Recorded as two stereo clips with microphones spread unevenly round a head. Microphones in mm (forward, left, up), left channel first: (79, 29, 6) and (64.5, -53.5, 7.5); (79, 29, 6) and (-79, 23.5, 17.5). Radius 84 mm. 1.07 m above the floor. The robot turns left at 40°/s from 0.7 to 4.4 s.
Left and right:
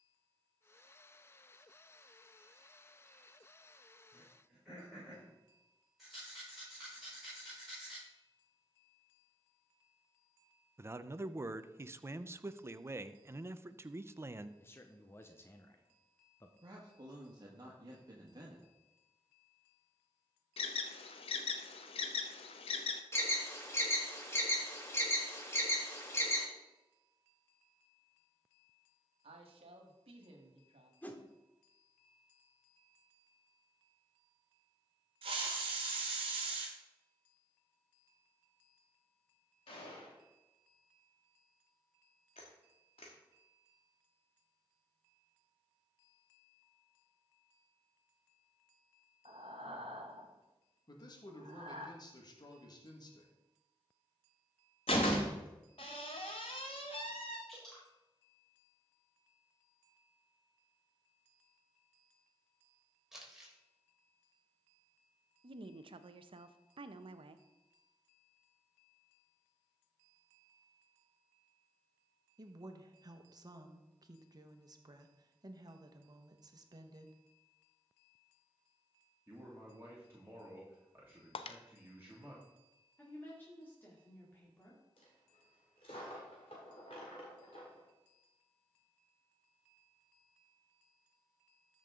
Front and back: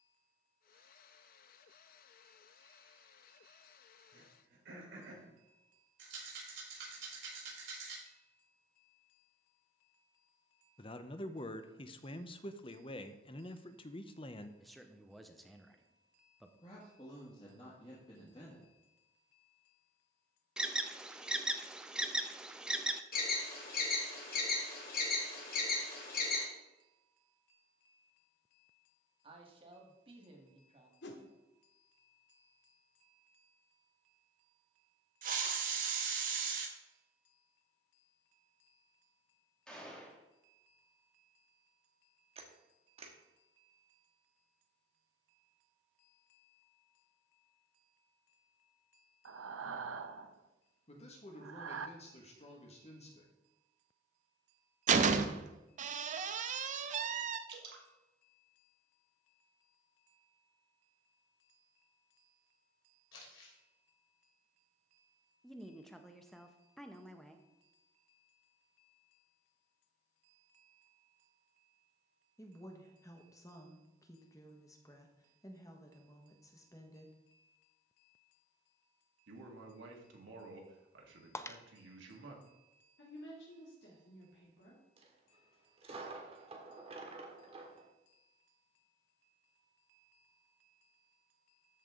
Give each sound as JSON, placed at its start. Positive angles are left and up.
{"t": 4.1, "sound": "throat clearing", "azimuth_deg": -175, "distance_m": 5.0}
{"t": 6.0, "sound": "a rattle", "azimuth_deg": 170, "distance_m": 5.0}
{"t": 10.8, "sound": "a man speaking", "azimuth_deg": -45, "distance_m": 0.6}
{"t": 14.6, "sound": "a man speaking", "azimuth_deg": 80, "distance_m": 0.7}
{"t": 16.6, "sound": "a man speaking", "azimuth_deg": -60, "distance_m": 1.5}
{"t": 20.6, "sound": "an alarm", "azimuth_deg": 95, "distance_m": 0.6}
{"t": 23.1, "sound": "an alarm", "azimuth_deg": 25, "distance_m": 2.5}
{"t": 29.2, "sound": "a woman speaking", "azimuth_deg": -115, "distance_m": 1.6}
{"t": 31.0, "sound": "a whoosh", "azimuth_deg": 10, "distance_m": 1.2}
{"t": 35.2, "sound": "a hiss", "azimuth_deg": -140, "distance_m": 1.3}
{"t": 39.7, "sound": "a gunshot", "azimuth_deg": 85, "distance_m": 2.5}
{"t": 42.4, "sound": "a camera shutter", "azimuth_deg": 130, "distance_m": 1.3}
{"t": 49.2, "sound": "breathing", "azimuth_deg": -160, "distance_m": 0.5}
{"t": 50.9, "sound": "a man speaking", "azimuth_deg": 50, "distance_m": 1.6}
{"t": 54.9, "sound": "a door slam", "azimuth_deg": 140, "distance_m": 0.8}
{"t": 57.5, "sound": "dripping", "azimuth_deg": 165, "distance_m": 1.8}
{"t": 63.1, "sound": "crumpling", "azimuth_deg": -15, "distance_m": 3.0}
{"t": 65.4, "sound": "a woman speaking", "azimuth_deg": -85, "distance_m": 0.7}
{"t": 72.4, "sound": "a woman speaking", "azimuth_deg": -65, "distance_m": 1.3}
{"t": 79.3, "sound": "a man speaking", "azimuth_deg": 180, "distance_m": 2.0}
{"t": 81.3, "sound": "breaking glass", "azimuth_deg": 75, "distance_m": 0.6}
{"t": 83.0, "sound": "a woman speaking", "azimuth_deg": 15, "distance_m": 2.5}
{"t": 85.0, "sound": "a dropped coin", "azimuth_deg": 130, "distance_m": 1.5}